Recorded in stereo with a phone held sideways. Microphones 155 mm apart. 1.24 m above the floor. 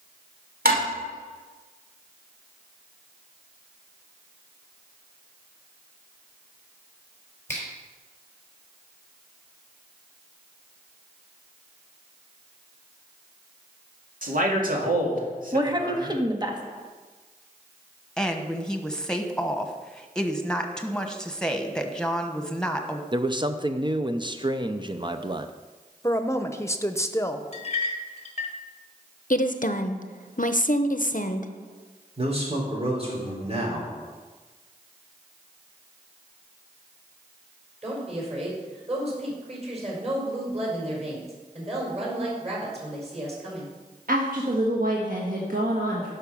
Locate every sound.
0.7 s dishes clattering: 75° right (ahead or behind), 2.5 m
7.5 s a finger snap: 15° left (ahead or behind), 4.5 m
14.2 s a man speaking: 60° right (ahead or behind), 2.5 m
15.5 s a woman speaking: 25° right (ahead or behind), 1.4 m
18.2 s a woman speaking: 5° left (ahead or behind), 1.1 m
23.1 s a man speaking: 30° right (ahead or behind), 0.6 m
26.0 s a woman speaking: 20° left (ahead or behind), 0.7 m
27.5 s a clink: 45° left (ahead or behind), 1.3 m
29.3 s a woman speaking: 60° left (ahead or behind), 0.8 m
32.2 s a man speaking: 40° right (ahead or behind), 4 m
37.8 s a woman speaking: 45° right (ahead or behind), 5 m
44.1 s a woman speaking: 65° right (ahead or behind), 1.4 m